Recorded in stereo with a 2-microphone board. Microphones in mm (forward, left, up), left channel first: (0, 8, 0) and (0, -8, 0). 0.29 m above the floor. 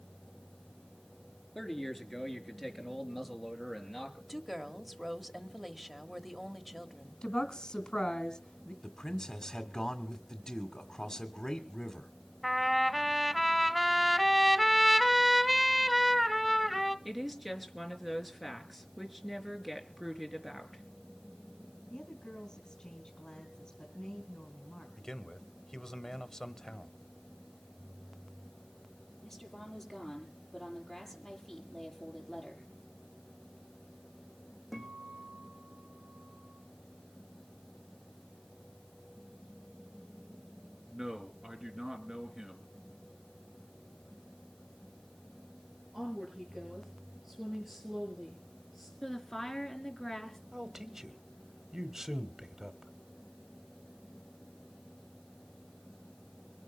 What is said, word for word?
Thirty years ago, you could take an old muzzleloader and knock... Two girls, Rose and Felicia, were the only children. To Buck's surprise, the... the princess had gone with the Duke across a great river. It is just one of those facts which never get brooded about. The other girls exchanged glances, but made no remark. To begin with, he was a man of some town. Mister Bond was gone, but on the grass at my feet lay a folded letter. No, I do not know him. Onward he goeth, swimming slowly. For the fire and the grass. I'll teach you. You'd soon pick it up.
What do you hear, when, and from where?
1.6 s a man speaking: 10° left (ahead or behind), 3.5 m; by 4.2 s 10° right (ahead or behind), 4.5 m
4.3 s a woman speaking: 10° right (ahead or behind), 1.2 m
7.2 s a woman speaking: 55° left (ahead or behind), 2.5 m
8.8 s a man speaking: 35° left (ahead or behind), 1.6 m
12.4 s a trumpet: 5° right (ahead or behind), 1.0 m
17.1 s a woman speaking: 10° right (ahead or behind), 4 m
21.9 s a woman speaking: 45° left (ahead or behind), 3.5 m
25.0 s a man speaking: 35° left (ahead or behind), 1.0 m
29.2 s a woman speaking: 10° left (ahead or behind), 8 m
34.7 s a guitar: 10° right (ahead or behind), 5.5 m
40.9 s a man speaking: 50° right (ahead or behind), 4.5 m
45.9 s a woman speaking: 10° right (ahead or behind), 7 m
49.0 s a woman speaking: 15° left (ahead or behind), 4 m
50.5 s a man speaking: 35° right (ahead or behind), 1.5 m